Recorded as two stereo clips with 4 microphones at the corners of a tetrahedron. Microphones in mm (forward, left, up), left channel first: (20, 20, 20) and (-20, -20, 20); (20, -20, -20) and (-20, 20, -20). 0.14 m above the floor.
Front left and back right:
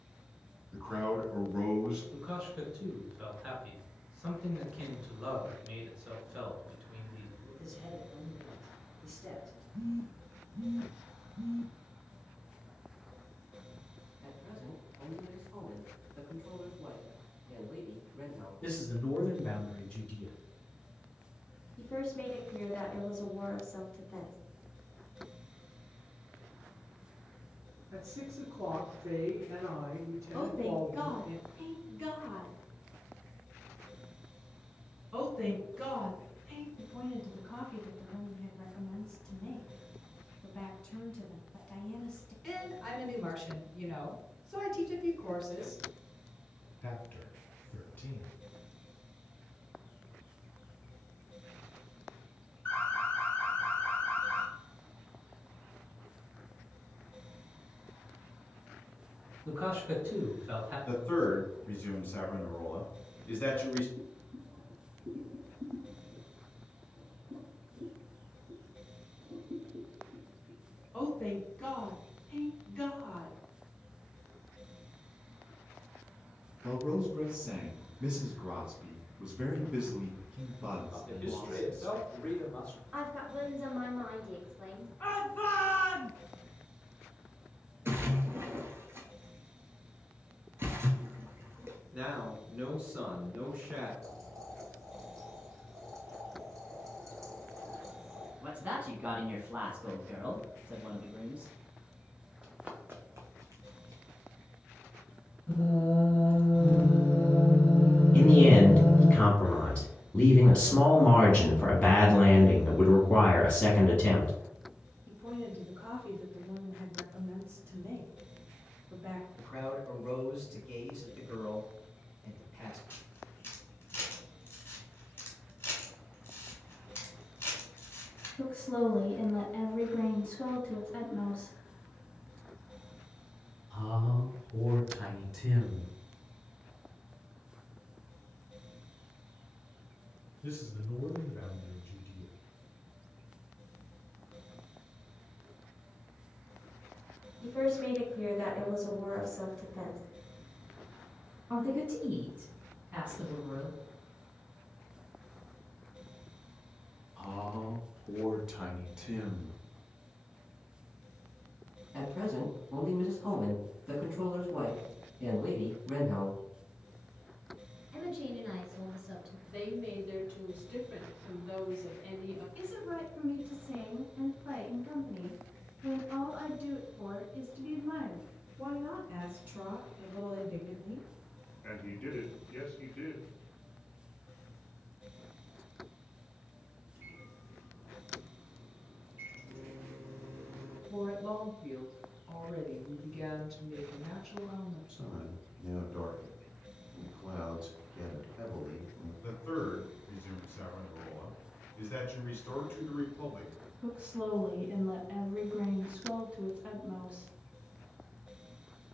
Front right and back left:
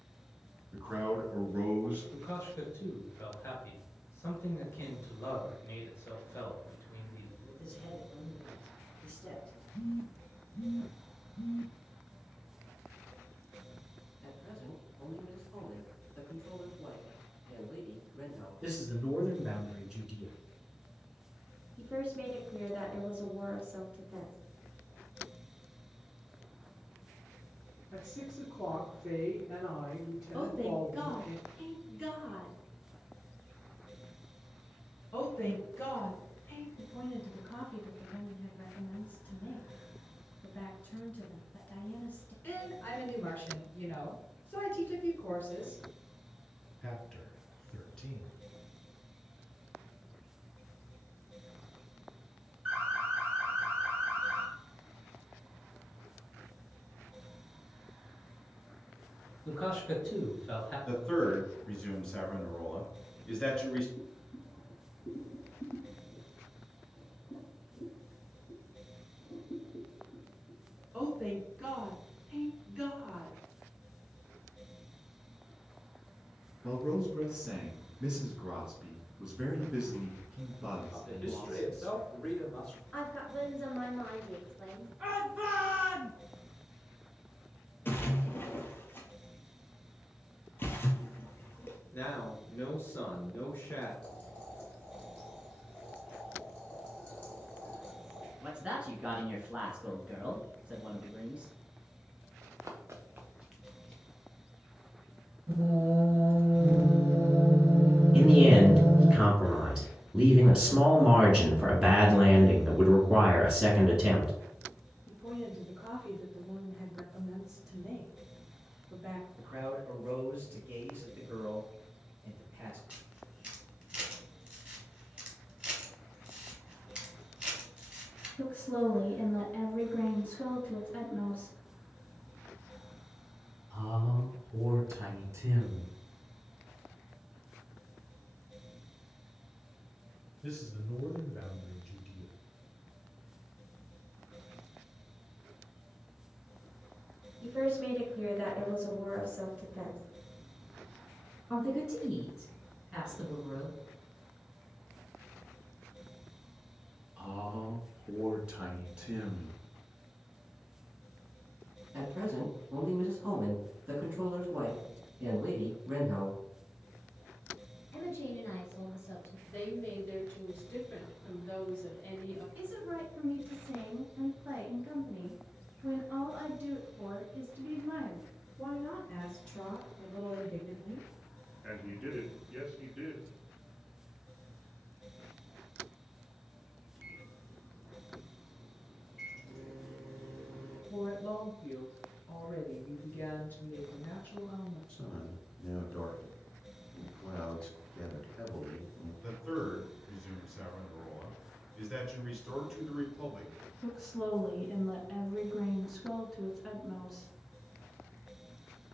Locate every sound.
0.7 s a man speaking: 155° left, 1.4 m
2.1 s a man speaking: 75° right, 1.6 m
7.4 s a man speaking: 30° right, 1.6 m
9.7 s a phone buzzing: 110° right, 1.2 m
14.2 s a man speaking: 100° right, 1.5 m
18.6 s a man speaking: 70° left, 1.3 m
21.8 s a woman speaking: 105° left, 1.2 m
27.9 s a woman speaking: 130° right, 2.0 m
30.3 s a woman speaking: 160° right, 1.8 m
35.1 s a woman speaking: 70° right, 1.8 m
36.8 s a woman speaking: 15° right, 1.3 m
42.4 s a woman speaking: 50° right, 1.2 m
46.8 s a man speaking: 25° left, 1.4 m
52.6 s an alarm: 85° left, 1.2 m
59.5 s a man speaking: 115° right, 1.9 m
60.9 s a man speaking: 20° left, 1.2 m
64.0 s boiling: 125° right, 1.5 m
70.9 s a woman speaking: 85° left, 1.4 m
76.6 s a man speaking: 170° right, 1.0 m
80.9 s a man speaking: 15° left, 1.0 m
82.9 s a woman speaking: 95° right, 1.8 m
85.0 s a shout: 80° left, 1.4 m
87.8 s a splash: 95° right, 0.7 m
91.9 s a man speaking: 75° right, 1.4 m
94.0 s boiling: 110° right, 1.9 m
98.4 s a man speaking: 175° right, 1.2 m
102.4 s running footsteps: 145° left, 1.0 m; by 104.0 s 120° right, 1.1 m
105.5 s singing: 100° left, 1.0 m
108.1 s a man speaking: 70° left, 1.1 m
115.1 s a woman speaking: 145° right, 2.0 m
119.4 s a man speaking: 155° left, 1.5 m
122.9 s a camera shutter: 70° left, 1.5 m
128.4 s a woman speaking: 15° right, 1.4 m
133.7 s a man speaking: 145° left, 1.9 m
140.4 s a man speaking: 55° left, 1.4 m
147.4 s a woman speaking: 125° left, 1.7 m
151.5 s a woman speaking: 155° right, 1.6 m
157.2 s a man speaking: 170° left, 1.1 m
161.9 s a man speaking: 160° left, 1.4 m
167.9 s a woman speaking: 65° right, 1.6 m
169.5 s a woman speaking: 90° right, 1.8 m
172.6 s a woman speaking: straight behind, 1.6 m
178.6 s a woman speaking: 110° right, 1.4 m
181.6 s a man speaking: 85° left, 1.0 m
186.9 s a microwave: 125° right, 1.6 m
190.9 s a woman speaking: 45° right, 1.6 m
194.9 s a man speaking: 85° right, 1.0 m
199.2 s a man speaking: 45° left, 1.3 m
203.8 s a woman speaking: 125° right, 1.0 m